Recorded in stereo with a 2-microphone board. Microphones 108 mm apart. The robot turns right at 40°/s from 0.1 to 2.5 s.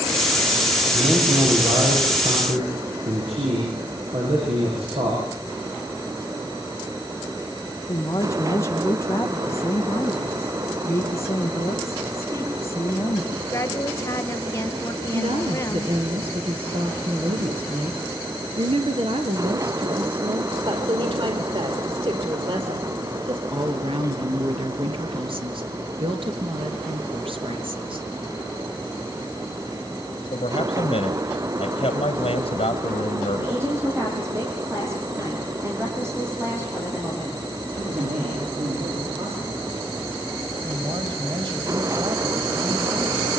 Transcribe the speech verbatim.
The National Revised Compass in G by lifting at the top. In large measure, we travel the same colleges, read the same books, speak the same language. Graduates had him again four p m on round. The English that he spoke melodiously. Remember that I went out to before. But Louis tried his best to stick to his lessons. All around them were their winter houses, built of mud and horse races. For perhaps a minute, I kept my glance about the room where Amy took out his big plastic knife and recklessly slashed one of them open. In large measure, we traveled the same colleges,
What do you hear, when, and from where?
0.9 s a man speaking: 135° right, 8.5 m; by 5.2 s 75° right, 8.5 m
7.9 s a woman speaking: 30° left (ahead or behind), 3.5 m
13.5 s a woman speaking: 25° left (ahead or behind), 2 m
15.1 s a woman speaking: 60° right (ahead or behind), 2 m
20.6 s a woman speaking: 55° right (ahead or behind), 5 m
23.5 s a woman speaking: 55° right (ahead or behind), 2.5 m
30.3 s a man speaking: 60° left (ahead or behind), 2 m
33.4 s a woman speaking: 25° right (ahead or behind), 6.5 m
37.8 s a man speaking: 70° right (ahead or behind), 6.5 m
40.6 s a woman speaking: 50° right (ahead or behind), 4.5 m